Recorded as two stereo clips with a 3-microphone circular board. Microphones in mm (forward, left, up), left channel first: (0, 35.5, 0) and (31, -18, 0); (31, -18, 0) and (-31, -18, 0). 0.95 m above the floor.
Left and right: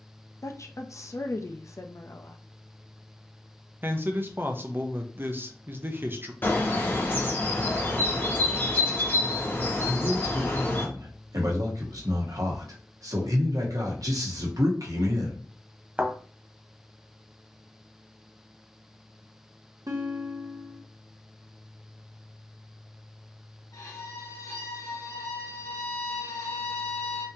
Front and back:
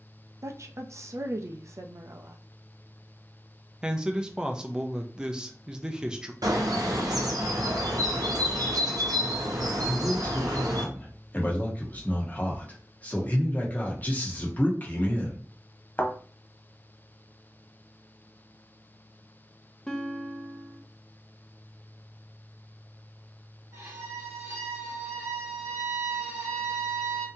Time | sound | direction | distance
0.4 | a woman speaking | 150° left | 0.6 m
3.8 | a man speaking | 105° right | 0.6 m
6.4 | a bird | 175° left | 0.8 m
9.9 | a man speaking | 60° right | 1.1 m
16.0 | a thud | 10° right | 0.8 m
19.9 | a guitar | 80° right | 0.7 m
23.7 | a violin | 150° left | 1.3 m